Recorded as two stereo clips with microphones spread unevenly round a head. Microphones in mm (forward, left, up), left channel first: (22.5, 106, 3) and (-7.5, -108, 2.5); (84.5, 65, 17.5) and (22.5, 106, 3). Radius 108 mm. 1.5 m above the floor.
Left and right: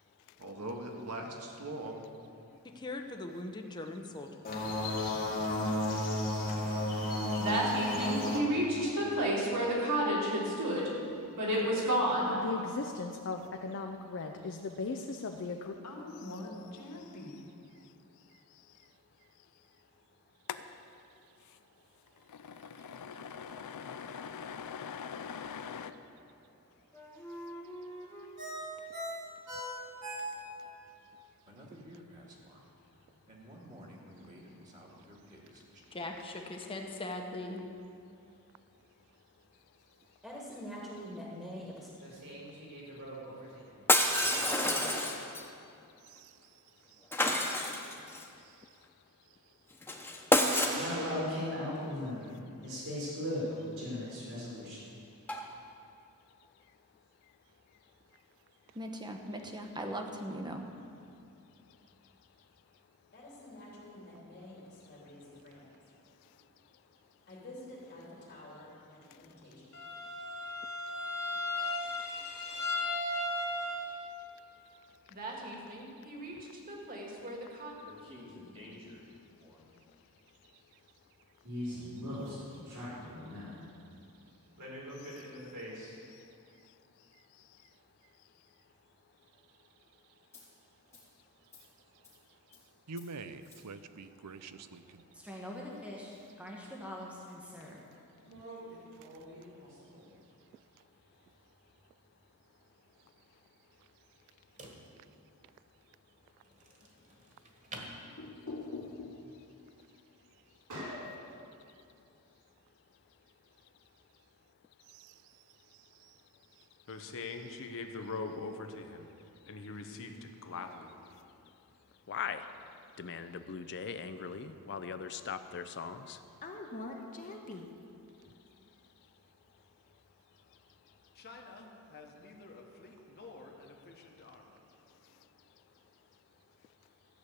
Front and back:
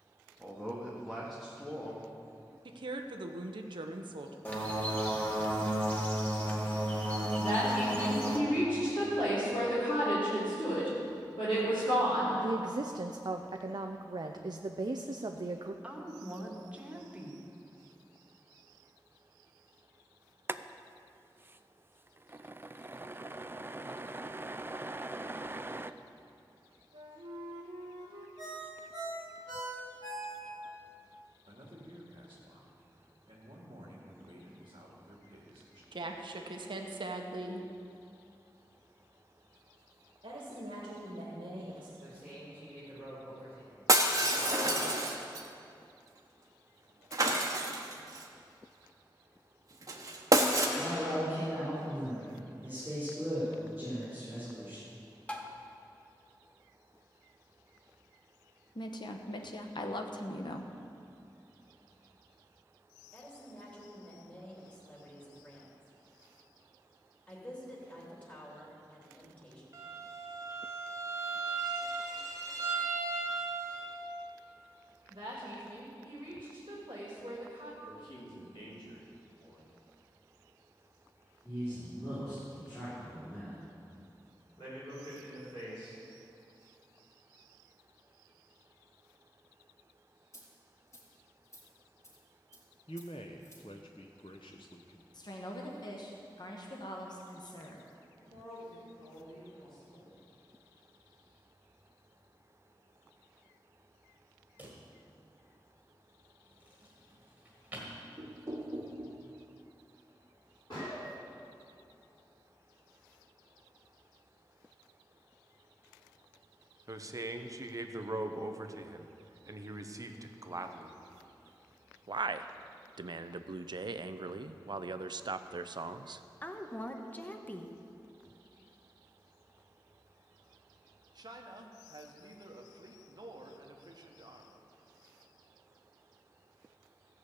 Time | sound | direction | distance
0.4 | a man speaking | 120° right | 1.6 m
2.6 | a woman speaking | 155° left | 0.8 m
4.5 | a bird | 30° left | 2.5 m
7.4 | a woman speaking | 100° right | 3.5 m
12.4 | a woman speaking | 120° left | 0.6 m
15.8 | a woman speaking | 75° left | 2.5 m
20.5 | boiling | 85° left | 0.6 m
26.9 | a flute | 160° left | 1.0 m
28.4 | a ringtone | 95° right | 5 m
31.5 | a man speaking | 155° right | 1.9 m
35.9 | a woman speaking | 150° left | 1.1 m
40.2 | a woman speaking | 175° left | 1.6 m
42.0 | a man speaking | 115° right | 5.5 m
43.9 | breaking glass | 155° left | 1.0 m
50.8 | a man speaking | 125° right | 5 m
55.3 | tapping | 5° left | 1.3 m
58.8 | a woman speaking | 25° right | 1.1 m
63.1 | a woman speaking | 30° left | 3 m
69.7 | a violin | 105° left | 1.9 m
75.1 | a woman speaking | 150° right | 2 m
77.8 | a man speaking | 35° right | 4 m
81.4 | a man speaking | 110° right | 5 m
84.6 | a man speaking | 100° right | 4.5 m
90.3 | a dropped coin | 5° left | 4.5 m
92.9 | a man speaking | 85° right | 0.6 m
95.1 | a woman speaking | 15° right | 1.3 m
98.2 | a woman speaking | 65° right | 4.5 m
104.6 | a drawer | 135° right | 1.5 m
108.2 | knocking | 90° left | 2.5 m
110.7 | a gunshot | 105° right | 5 m
116.9 | a man speaking | 110° left | 1.0 m
122.1 | a man speaking | 125° left | 0.6 m
126.4 | a woman speaking | 30° left | 1.1 m
131.2 | a man speaking | 130° left | 1.4 m